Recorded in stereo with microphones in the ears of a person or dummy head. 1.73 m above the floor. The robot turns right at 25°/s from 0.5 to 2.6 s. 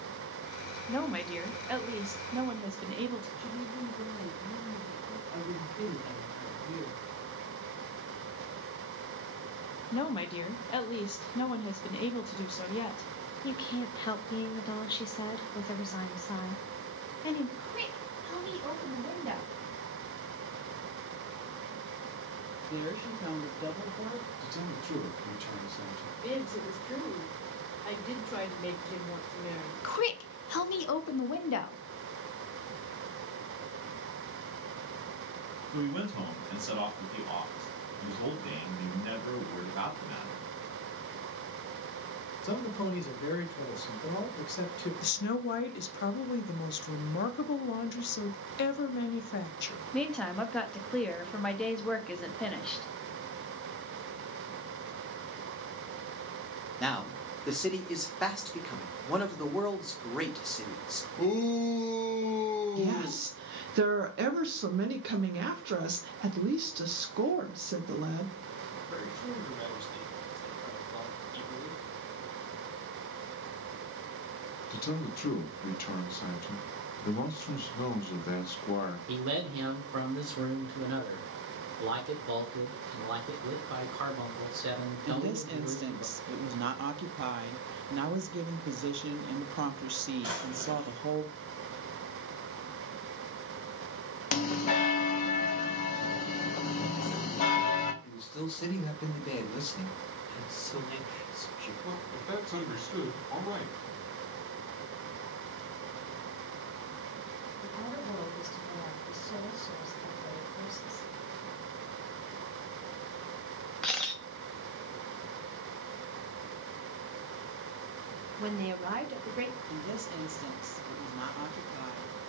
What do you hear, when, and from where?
0.9 s a woman speaking: 170° left, 0.6 m; by 3.3 s 145° right, 0.6 m
3.4 s a woman speaking: centre (ahead or behind), 2.5 m
5.3 s a woman speaking: 55° right (ahead or behind), 1.8 m
9.9 s a woman speaking: 25° left (ahead or behind), 0.6 m
13.4 s a woman speaking: 20° left (ahead or behind), 0.6 m
17.6 s a woman speaking: 25° right (ahead or behind), 2 m
22.7 s a woman speaking: 10° right (ahead or behind), 1.2 m
24.4 s a man speaking: 45° right (ahead or behind), 1.7 m
26.2 s a woman speaking: 5° left (ahead or behind), 1.1 m
29.8 s a woman speaking: 85° left, 0.6 m
35.7 s a man speaking: 80° right, 1.3 m
42.4 s a man speaking: 50° left (ahead or behind), 0.8 m
45.0 s a woman speaking: 50° left (ahead or behind), 0.6 m
49.9 s a woman speaking: centre (ahead or behind), 0.7 m
56.8 s a man speaking: centre (ahead or behind), 0.8 m
61.2 s a shout: 10° left (ahead or behind), 1.3 m
62.8 s a woman speaking: 55° right (ahead or behind), 0.6 m
68.9 s a man speaking: 15° right (ahead or behind), 2.5 m
74.7 s a man speaking: 45° left (ahead or behind), 0.8 m
79.1 s a man speaking: 80° right, 1.0 m
85.1 s a woman speaking: 70° right (ahead or behind), 0.6 m
90.2 s a drawer: 20° right (ahead or behind), 2 m
94.3 s a bell: 40° left (ahead or behind), 0.5 m
98.0 s a man speaking: 40° left (ahead or behind), 1.1 m
100.3 s a man speaking: 20° right (ahead or behind), 2 m
101.8 s a man speaking: 15° right (ahead or behind), 2.5 m
107.6 s a woman speaking: 10° right (ahead or behind), 2.5 m
113.8 s a camera shutter: centre (ahead or behind), 0.6 m
118.4 s a woman speaking: 45° right (ahead or behind), 0.7 m
119.7 s a woman speaking: 75° right (ahead or behind), 0.8 m